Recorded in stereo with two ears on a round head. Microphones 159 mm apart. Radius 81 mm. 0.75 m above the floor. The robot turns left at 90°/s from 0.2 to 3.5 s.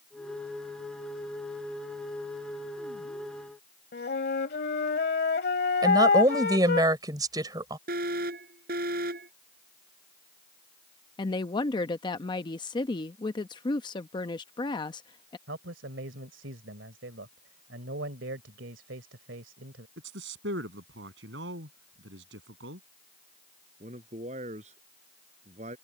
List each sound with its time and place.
3.9 s a flute: 60° left (ahead or behind)
5.8 s a woman speaking: 20° right (ahead or behind)
7.9 s an alarm: 55° right (ahead or behind)
11.2 s a woman speaking: 25° left (ahead or behind)
15.5 s a man speaking: 75° right (ahead or behind)
20.0 s a man speaking: 75° right (ahead or behind)
23.8 s a man speaking: 40° right (ahead or behind)